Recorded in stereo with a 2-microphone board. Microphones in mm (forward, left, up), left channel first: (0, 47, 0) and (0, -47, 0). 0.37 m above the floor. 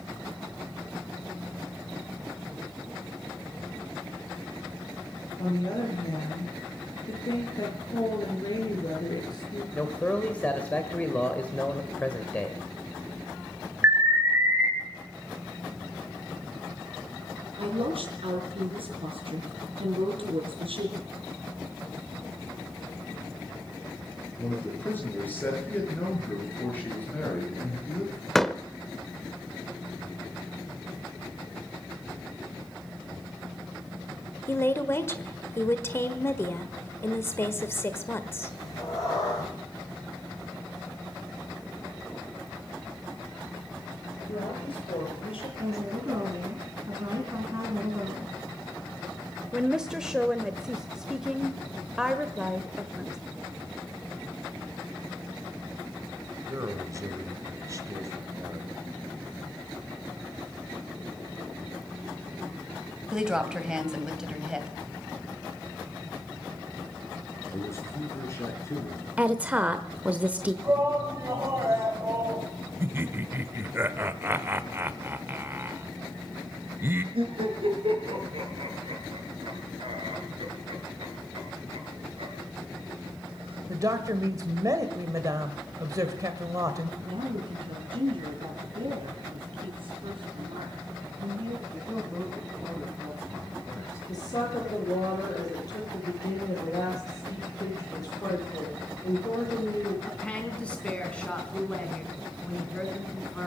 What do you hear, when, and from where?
5.4 s a woman speaking: 45° left (ahead or behind), 5.5 m
9.7 s a man speaking: 15° left (ahead or behind), 1.7 m
13.8 s an alarm: 25° right (ahead or behind), 5 m
17.6 s a woman speaking: 75° right (ahead or behind), 5.5 m
24.4 s a man speaking: 20° left (ahead or behind), 6.5 m
28.4 s a door slam: 5° left (ahead or behind), 0.7 m
34.5 s a woman speaking: 25° left (ahead or behind), 1.4 m
38.5 s a cat meowing: 40° left (ahead or behind), 7.5 m
44.3 s a woman speaking: 70° left (ahead or behind), 8.5 m
45.6 s a woman speaking: 30° right (ahead or behind), 3.5 m
49.5 s a woman speaking: 5° right (ahead or behind), 1.0 m
56.5 s a man speaking: 35° right (ahead or behind), 1.8 m
63.1 s a woman speaking: 10° right (ahead or behind), 2 m
67.5 s a man speaking: 30° left (ahead or behind), 4.5 m
69.2 s a woman speaking: 15° right (ahead or behind), 0.9 m
70.6 s a shout: 30° right (ahead or behind), 3 m
72.8 s laughter: 25° right (ahead or behind), 0.9 m
77.1 s laughter: 75° right (ahead or behind), 6.5 m
83.7 s a woman speaking: 35° right (ahead or behind), 1.5 m
87.0 s a woman speaking: 70° right (ahead or behind), 4 m
91.7 s a man speaking: 5° right (ahead or behind), 3 m
94.1 s a woman speaking: 40° left (ahead or behind), 8 m
100.0 s a woman speaking: 15° left (ahead or behind), 4 m